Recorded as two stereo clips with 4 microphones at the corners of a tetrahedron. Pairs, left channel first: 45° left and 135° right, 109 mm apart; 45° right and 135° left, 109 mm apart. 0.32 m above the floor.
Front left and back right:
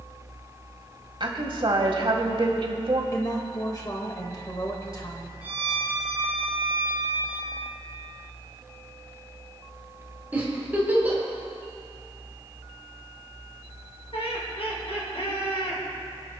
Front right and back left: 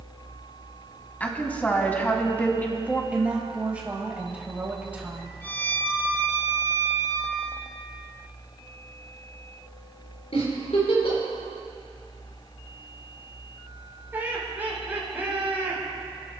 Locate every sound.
1.2 s a woman speaking: 115° right, 2.0 m
3.1 s a woman speaking: 70° left, 1.4 m
5.4 s a violin: 115° right, 2.5 m
10.3 s a giggle: 60° right, 4.5 m
14.1 s laughter: 65° left, 5.5 m